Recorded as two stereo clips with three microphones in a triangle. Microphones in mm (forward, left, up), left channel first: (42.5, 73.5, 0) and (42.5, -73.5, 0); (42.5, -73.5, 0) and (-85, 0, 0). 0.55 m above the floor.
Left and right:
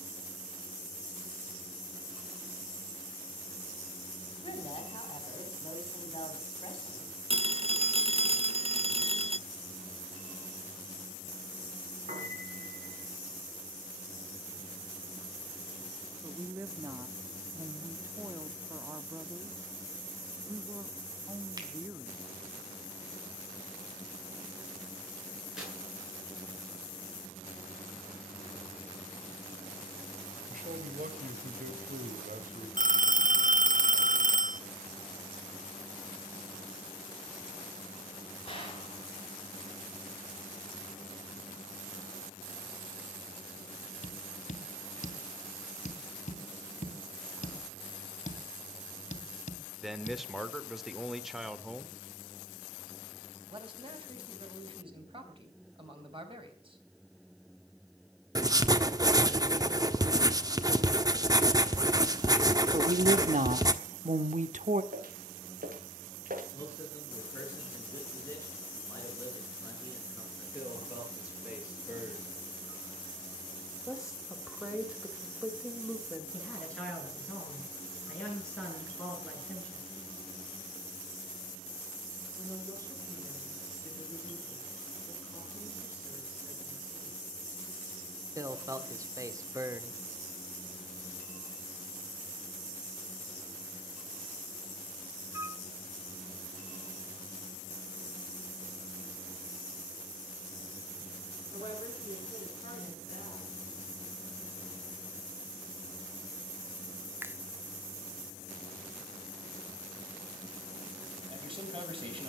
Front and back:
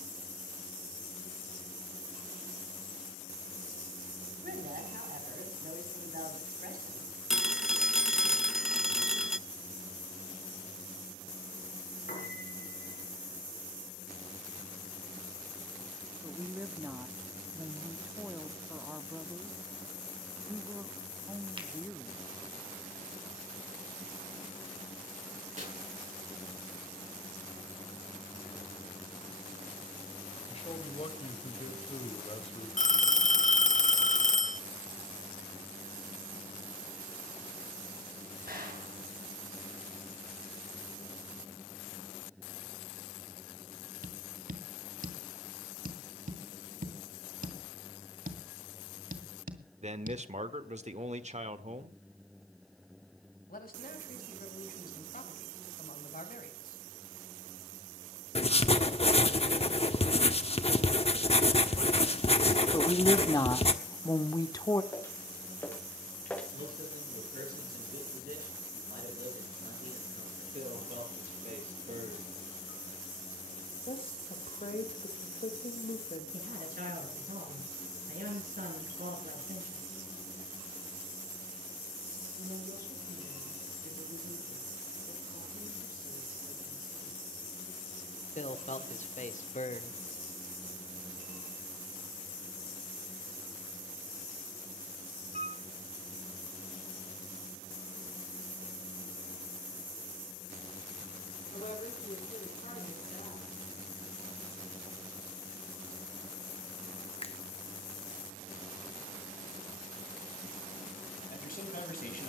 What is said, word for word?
Brenda, however, knows some love expression. But we lived not when we toiled for our brothers. We were only weary. So lucky to get through last week. Then Miss Margaret was the only child home. Let us now trace the revolutions in property among the barbarians. But we lived not when we taught. Most of them were persons in good position, might have lived in plenty and comfort. Fill felt his face burned. Thus a prey to the conflicting movement. He had a child of his own, a young son called licentious. Among those opinions, it was easy for coffee to serve. Phil felt his face burn. However, he was really hard to die. After some conversation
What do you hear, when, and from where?
4.4 s a woman speaking: 140° left, 4.5 m
7.3 s a phone ringing: 125° right, 0.5 m
12.1 s a piano: 45° right, 4.5 m
16.2 s a woman speaking: 135° right, 0.6 m
21.6 s a finger snap: 155° right, 3.5 m
25.6 s tearing paper: 175° right, 8 m
30.5 s a man speaking: 75° right, 2.5 m
32.8 s a phone ringing: 65° right, 0.6 m
38.5 s a gunshot: 145° left, 7.5 m
44.0 s tapping: 125° left, 2 m
49.8 s a man speaking: straight behind, 1.4 m
53.5 s a man speaking: 40° right, 4 m
58.4 s writing: 35° right, 1.1 m
62.7 s a woman speaking: 90° right, 1.2 m
64.9 s footsteps: 100° right, 3 m; by 66.4 s 110° right, 4 m
66.5 s a man speaking: 160° left, 5.5 m
70.5 s a man speaking: 175° right, 9 m
73.9 s a woman speaking: 5° right, 2.5 m
76.3 s a man speaking: 170° left, 9.5 m
82.3 s a woman speaking: 160° left, 8 m
88.3 s a man speaking: 25° right, 1.6 m
95.3 s a flute: 165° right, 0.6 m
101.5 s a woman speaking: 60° right, 8.5 m
107.2 s a finger snap: 25° right, 0.8 m
111.3 s a man speaking: 40° right, 4 m